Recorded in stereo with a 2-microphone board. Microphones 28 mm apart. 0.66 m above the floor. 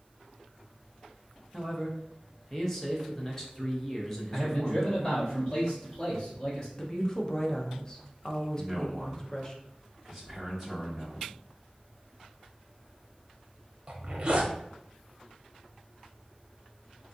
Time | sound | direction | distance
1.5 | a man speaking | 15° left (ahead or behind) | 0.5 m
4.3 | a man speaking | 25° left (ahead or behind) | 0.9 m
6.8 | a woman speaking | 25° left (ahead or behind) | 0.5 m
8.6 | a man speaking | 5° right (ahead or behind) | 1.1 m
13.9 | a zipper | 40° right (ahead or behind) | 0.6 m